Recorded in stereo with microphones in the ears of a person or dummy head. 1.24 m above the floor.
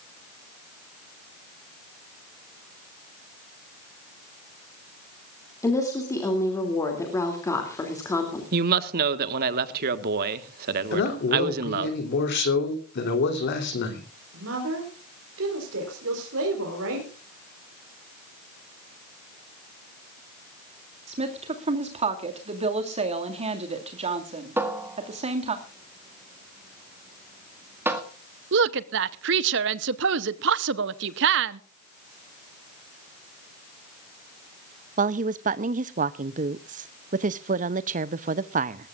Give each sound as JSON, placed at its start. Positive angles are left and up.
{"t": 5.6, "sound": "a woman speaking", "side_deg": 15, "distance_m": 2.5}
{"t": 8.5, "sound": "a woman speaking", "side_deg": -50, "distance_m": 1.4}
{"t": 10.9, "sound": "a man speaking", "side_deg": 60, "distance_m": 3.0}
{"t": 14.3, "sound": "a woman speaking", "side_deg": -70, "distance_m": 4.0}
{"t": 21.1, "sound": "a woman speaking", "side_deg": -35, "distance_m": 2.0}
{"t": 24.6, "sound": "a cupboard door", "side_deg": -10, "distance_m": 1.8}
{"t": 28.5, "sound": "a woman speaking", "side_deg": -55, "distance_m": 0.7}
{"t": 35.0, "sound": "a woman speaking", "side_deg": -40, "distance_m": 0.5}